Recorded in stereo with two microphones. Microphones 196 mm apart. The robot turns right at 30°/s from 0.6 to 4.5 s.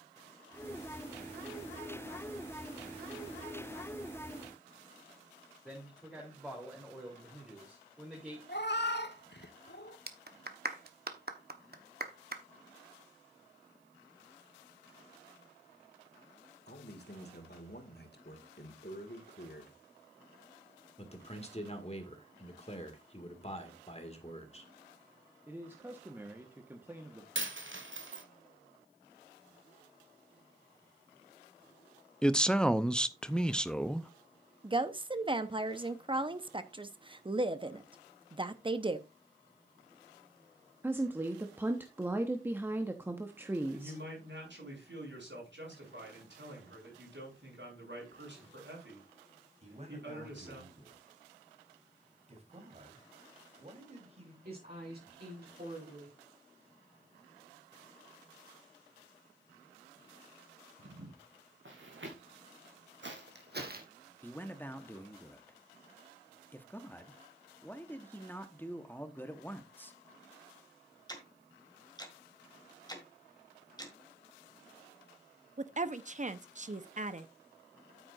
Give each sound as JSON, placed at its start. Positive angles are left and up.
{"t": 5.7, "sound": "a man speaking", "side_deg": 0, "distance_m": 3.0}
{"t": 8.5, "sound": "a cat meowing", "side_deg": 60, "distance_m": 0.8}
{"t": 10.1, "sound": "a clap", "side_deg": -55, "distance_m": 1.0}
{"t": 16.7, "sound": "a man speaking", "side_deg": 55, "distance_m": 2.0}
{"t": 21.0, "sound": "a man speaking", "side_deg": 35, "distance_m": 1.8}
{"t": 25.5, "sound": "a man speaking", "side_deg": -10, "distance_m": 1.1}
{"t": 27.4, "sound": "a dropped coin", "side_deg": -80, "distance_m": 1.5}
{"t": 32.2, "sound": "a man speaking", "side_deg": 5, "distance_m": 0.5}
{"t": 34.6, "sound": "a woman speaking", "side_deg": -25, "distance_m": 0.7}
{"t": 40.8, "sound": "a woman speaking", "side_deg": -10, "distance_m": 0.8}
{"t": 43.7, "sound": "a man speaking", "side_deg": -75, "distance_m": 6.5}
{"t": 49.6, "sound": "a man speaking", "side_deg": -35, "distance_m": 3.5}
{"t": 54.4, "sound": "a woman speaking", "side_deg": -50, "distance_m": 6.5}
{"t": 60.8, "sound": "footsteps", "side_deg": -85, "distance_m": 5.0}
{"t": 64.2, "sound": "a man speaking", "side_deg": 10, "distance_m": 1.0}
{"t": 71.1, "sound": "ticking", "side_deg": 20, "distance_m": 1.8}
{"t": 75.6, "sound": "a woman speaking", "side_deg": -40, "distance_m": 0.7}